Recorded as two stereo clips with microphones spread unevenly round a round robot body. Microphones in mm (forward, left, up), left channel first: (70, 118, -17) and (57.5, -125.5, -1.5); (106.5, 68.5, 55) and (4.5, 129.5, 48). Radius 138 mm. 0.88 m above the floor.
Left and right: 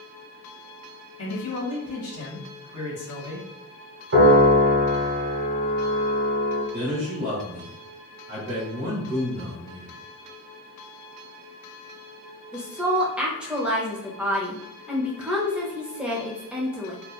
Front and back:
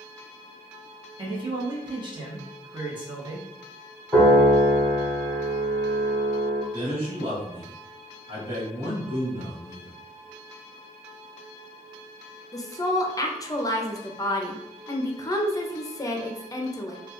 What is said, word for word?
And if you only pinched him, queried Sylvie. Dennis, you love me. I beg one boon of you. The soul actualizes the body and becomes, as he said, its intellect.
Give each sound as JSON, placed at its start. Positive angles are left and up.
{"t": 1.2, "sound": "a man speaking", "azimuth_deg": 105, "distance_m": 1.0}
{"t": 4.1, "sound": "a piano", "azimuth_deg": -125, "distance_m": 1.0}
{"t": 6.7, "sound": "a man speaking", "azimuth_deg": -165, "distance_m": 1.5}
{"t": 12.5, "sound": "a woman speaking", "azimuth_deg": -5, "distance_m": 0.6}